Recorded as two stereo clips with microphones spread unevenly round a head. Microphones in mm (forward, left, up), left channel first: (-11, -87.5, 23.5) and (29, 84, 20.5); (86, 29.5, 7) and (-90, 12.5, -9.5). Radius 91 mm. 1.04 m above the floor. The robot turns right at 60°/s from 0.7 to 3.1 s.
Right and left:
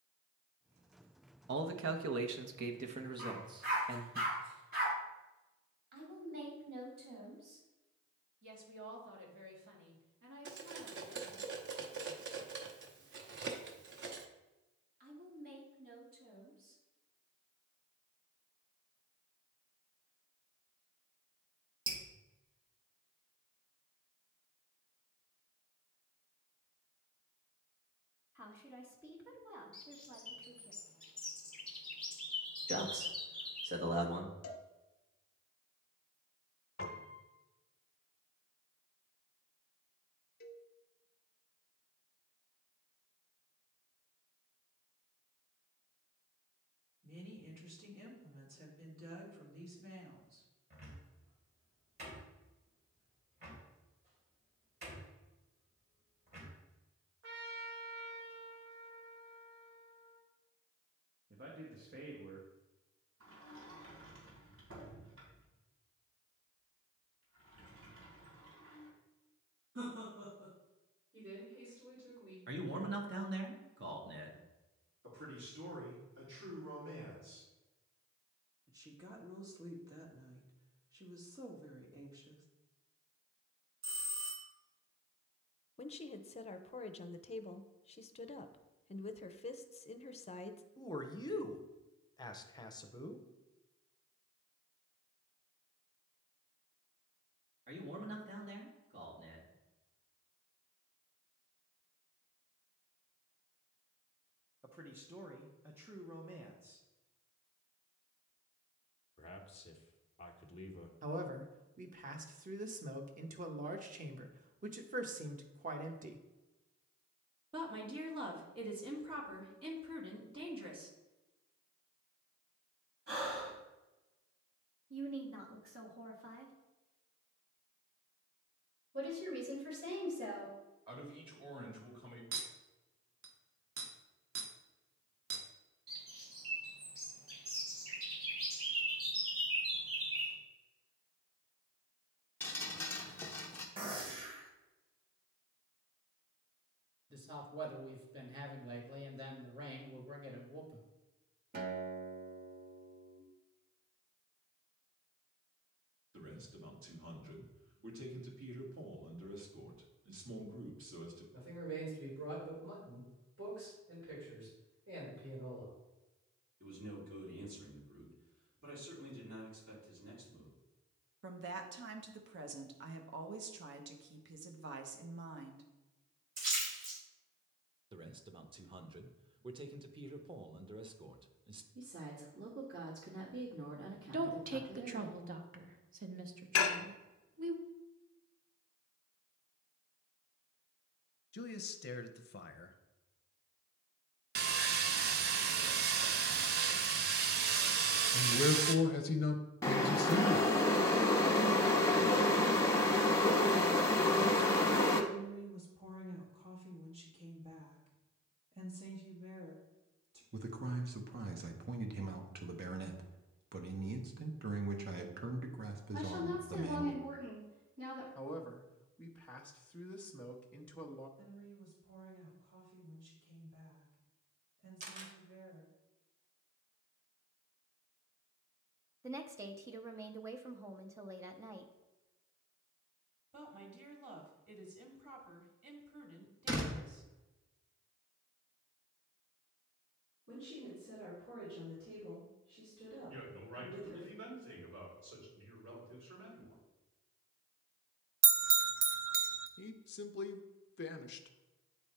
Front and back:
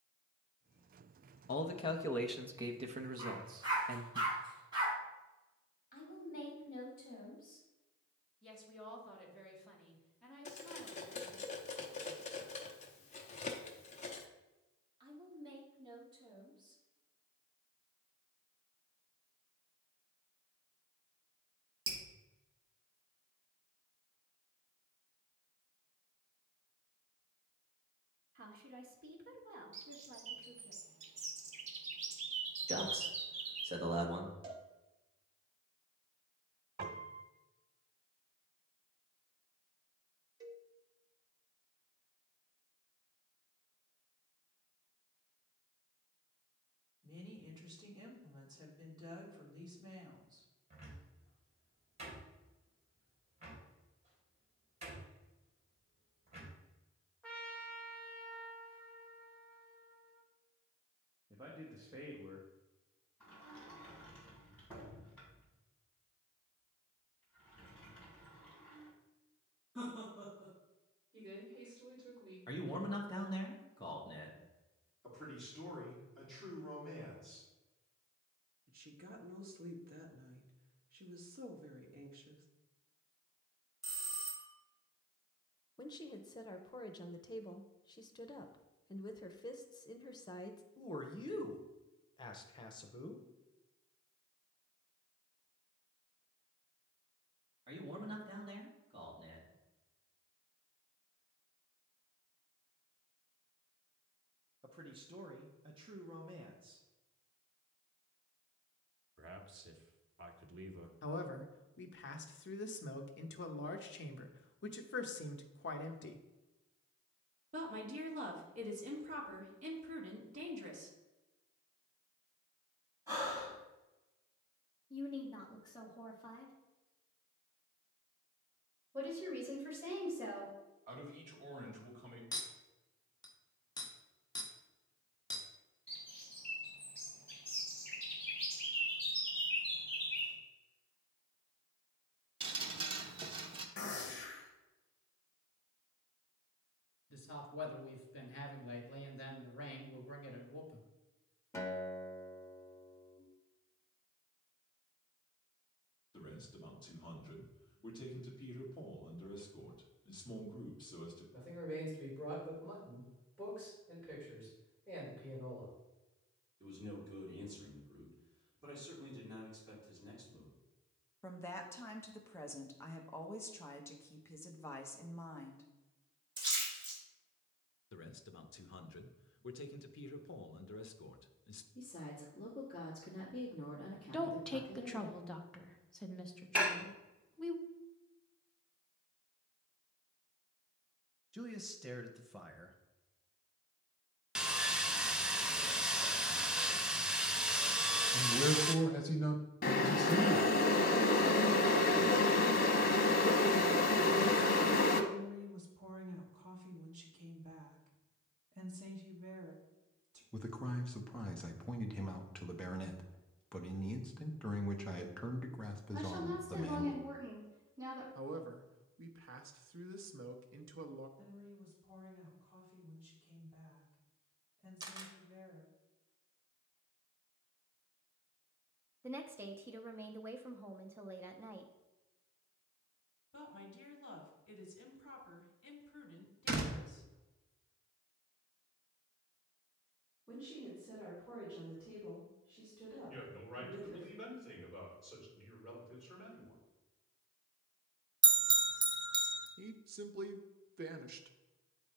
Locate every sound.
1.5 s a man speaking: 45° left, 0.8 m; by 4.2 s 145° left, 0.8 m
3.2 s a dog barking: 120° left, 3 m
5.9 s a woman speaking: 50° left, 2 m
8.4 s a woman speaking: 95° left, 2 m
10.4 s cutlery clinking: 50° left, 0.8 m
15.0 s a woman speaking: 120° left, 2.5 m
21.9 s dripping: 135° left, 1.4 m
28.4 s a woman speaking: 155° left, 1.3 m
29.7 s a bird: straight behind, 0.7 m
32.7 s a man speaking: 130° left, 1.3 m
34.4 s a cowbell: 105° right, 0.8 m
36.8 s a piano: 135° right, 1.2 m
40.4 s a cowbell: 105° right, 0.8 m
47.0 s a woman speaking: 120° left, 2.5 m
50.7 s a cupboard door: 130° left, 3 m
57.2 s a trumpet: 90° left, 1.3 m
61.3 s a man speaking: 115° left, 1.1 m
63.2 s a sliding door: 85° left, 3 m
69.8 s laughter: 100° left, 2.5 m
71.1 s a woman speaking: 125° left, 3.5 m
72.5 s a man speaking: 75° left, 1.5 m
75.0 s a man speaking: 95° left, 3 m
78.7 s a woman speaking: 150° left, 1.3 m
83.8 s a bell: 95° left, 1.9 m
85.8 s a woman speaking: 60° right, 0.5 m
90.8 s a man speaking: 50° right, 0.6 m
97.7 s a man speaking: 125° left, 2 m
104.6 s a man speaking: 150° left, 0.8 m
109.2 s a man speaking: 160° right, 1.0 m
111.0 s a man speaking: 30° left, 0.9 m
117.5 s a woman speaking: 140° left, 1.7 m
123.1 s breathing: 110° left, 3.5 m
124.9 s a woman speaking: 75° left, 1.6 m
128.9 s a woman speaking: 110° left, 3.5 m
130.9 s a man speaking: 140° left, 2.5 m
132.3 s a clink: 70° left, 1.0 m
135.9 s a bird: 85° left, 3.5 m
142.4 s dripping: 160° right, 0.6 m
143.8 s a gunshot: 20° left, 1.3 m
147.1 s a man speaking: 15° left, 1.9 m
151.5 s a guitar: 70° left, 0.9 m
156.1 s a man speaking: 70° left, 1.7 m
161.3 s a man speaking: 100° left, 4 m
166.6 s a man speaking: 115° left, 3.5 m
171.2 s a woman speaking: 85° left, 0.8 m
176.4 s a splash: 120° left, 3 m
177.9 s a man speaking: 15° left, 0.7 m
181.8 s a woman speaking: 65° left, 1.8 m
184.1 s a woman speaking: 95° left, 0.8 m
186.6 s dishes clattering: 90° right, 0.6 m
191.3 s a man speaking: 90° right, 0.6 m
194.3 s sawing: 100° left, 0.5 m
198.1 s a man speaking: 75° right, 0.5 m
199.6 s boiling: 30° right, 0.7 m
205.1 s a woman speaking: 135° left, 1.4 m
210.3 s a man speaking: 95° left, 1.0 m
215.9 s a woman speaking: 115° left, 2 m
218.2 s a man speaking: 175° left, 0.8 m
221.2 s a woman speaking: 105° left, 2.5 m
224.8 s a camera shutter: 120° left, 1.1 m
229.0 s a woman speaking: 130° left, 0.6 m
233.3 s a woman speaking: 25° left, 1.9 m
236.5 s a door slam: 145° left, 1.1 m
240.3 s a woman speaking: 105° left, 3.5 m
243.1 s a man speaking: 95° left, 3.5 m
248.2 s a bell: 120° left, 0.8 m
249.6 s a woman speaking: 135° right, 0.6 m